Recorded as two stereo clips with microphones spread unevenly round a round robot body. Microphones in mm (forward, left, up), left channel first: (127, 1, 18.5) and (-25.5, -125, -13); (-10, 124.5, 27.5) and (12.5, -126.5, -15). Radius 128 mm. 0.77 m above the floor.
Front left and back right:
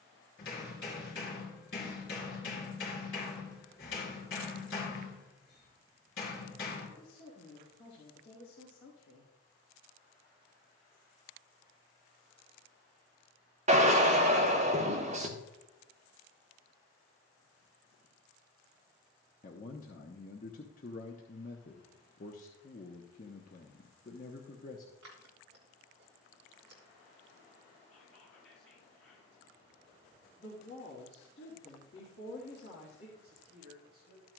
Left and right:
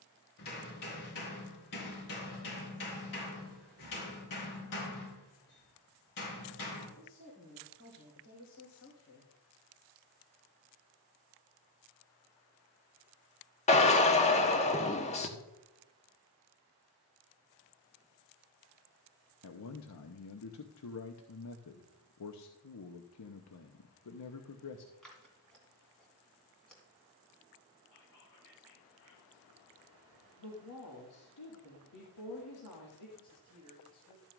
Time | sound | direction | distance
0.4 | hammering | 85° left | 4 m
7.0 | a woman speaking | 70° left | 3 m
13.7 | a drill | 165° left | 1.0 m
19.4 | a man speaking | 95° left | 0.7 m
25.0 | scissors | straight behind | 2 m
27.9 | whispering | 80° left | 5.5 m
30.4 | a woman speaking | 90° left | 1.7 m
33.2 | a man speaking | 170° left | 4.5 m